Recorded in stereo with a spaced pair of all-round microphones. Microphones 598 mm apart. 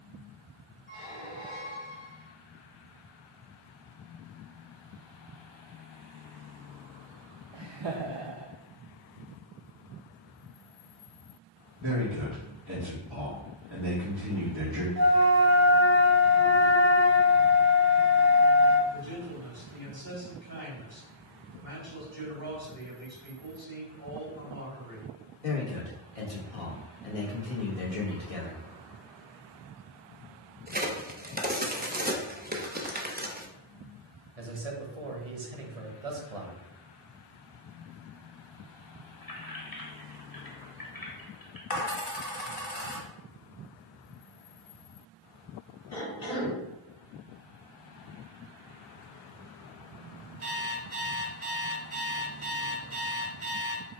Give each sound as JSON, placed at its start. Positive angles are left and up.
{"t": 0.9, "sound": "a squeak", "side_deg": 55, "distance_m": 2.0}
{"t": 7.5, "sound": "laughter", "side_deg": -50, "distance_m": 0.5}
{"t": 11.8, "sound": "a man speaking", "side_deg": -40, "distance_m": 1.7}
{"t": 15.0, "sound": "a flute", "side_deg": -40, "distance_m": 0.7}
{"t": 18.9, "sound": "a man speaking", "side_deg": -35, "distance_m": 2.5}
{"t": 25.4, "sound": "a man speaking", "side_deg": 65, "distance_m": 1.4}
{"t": 30.7, "sound": "a crack", "side_deg": -15, "distance_m": 0.6}
{"t": 34.4, "sound": "a man speaking", "side_deg": -75, "distance_m": 1.0}
{"t": 39.2, "sound": "keys jangling", "side_deg": 35, "distance_m": 1.1}
{"t": 41.7, "sound": "a dropped coin", "side_deg": 60, "distance_m": 1.5}
{"t": 45.9, "sound": "a cough", "side_deg": 50, "distance_m": 2.0}
{"t": 50.4, "sound": "an alarm clock", "side_deg": -60, "distance_m": 2.0}